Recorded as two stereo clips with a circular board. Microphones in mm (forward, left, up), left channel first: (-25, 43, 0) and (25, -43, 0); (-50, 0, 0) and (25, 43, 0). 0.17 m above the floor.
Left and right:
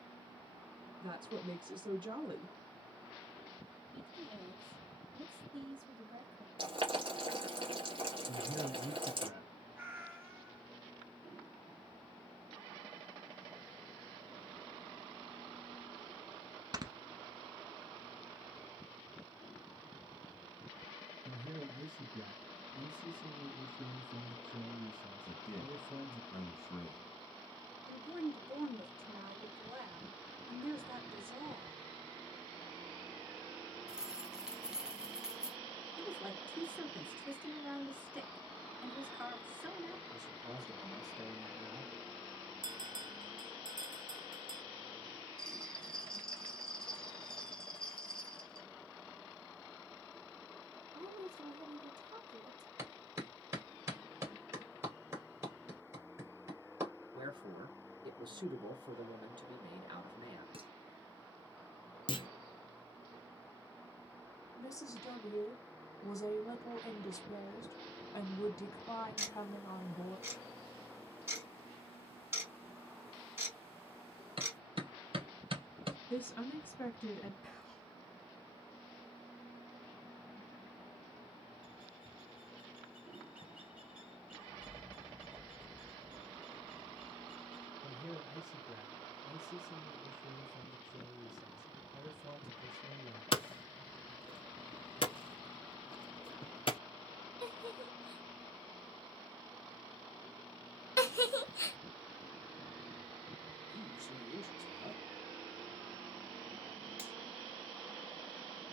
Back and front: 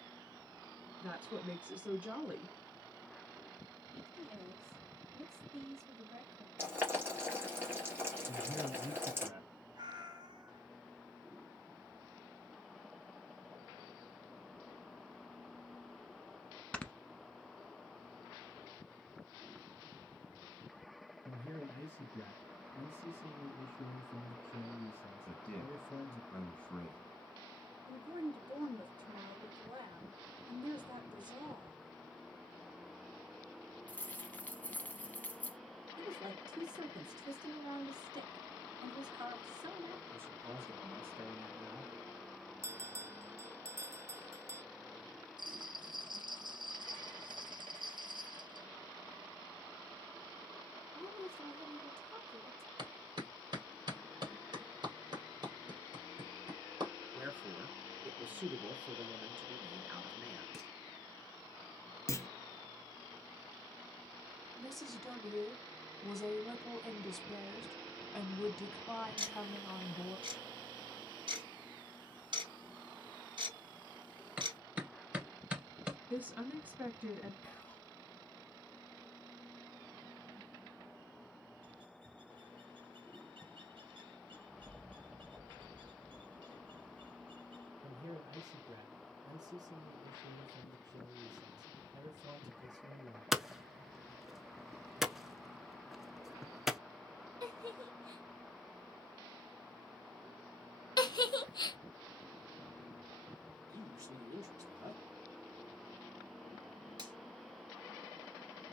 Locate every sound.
1.0 s a woman speaking: 45° right, 1.9 m
3.9 s a woman speaking: 25° right, 2.5 m
6.6 s boiling: 35° right, 2.0 m
8.3 s a man speaking: 30° right, 1.7 m
9.8 s a cat meowing: 10° left, 1.6 m
16.7 s snoring: 80° right, 0.7 m
21.2 s a man speaking: 85° right, 1.5 m
25.3 s a man speaking: 140° left, 1.6 m
27.9 s a woman speaking: 5° left, 2.5 m
33.9 s keys jangling: 130° right, 0.8 m
36.0 s a woman speaking: 10° left, 1.9 m
40.1 s a man speaking: 25° right, 2 m
42.6 s a bell: 25° right, 0.5 m
45.4 s a bell: 40° left, 0.7 m
50.9 s a woman speaking: 25° right, 2.5 m
52.8 s a clap: straight ahead, 2.5 m
57.1 s a man speaking: 35° right, 2 m
60.5 s dishes clattering: 65° right, 1.6 m
62.1 s a clunk: 155° left, 0.5 m
64.6 s a woman speaking: 120° left, 1.1 m
69.2 s ticking: 10° left, 2.5 m
74.4 s a clap: 45° right, 2.5 m
76.1 s a woman speaking: 75° left, 1.1 m
77.4 s whispering: 170° right, 1.0 m
81.6 s a bird: 15° left, 2.0 m
87.8 s a man speaking: 20° left, 2 m
93.3 s hammering: 115° left, 0.7 m
97.4 s a giggle: 15° right, 2 m
101.0 s a giggle: straight behind, 0.6 m
103.7 s a man speaking: 10° right, 2.5 m
107.0 s a finger snap: 5° left, 3 m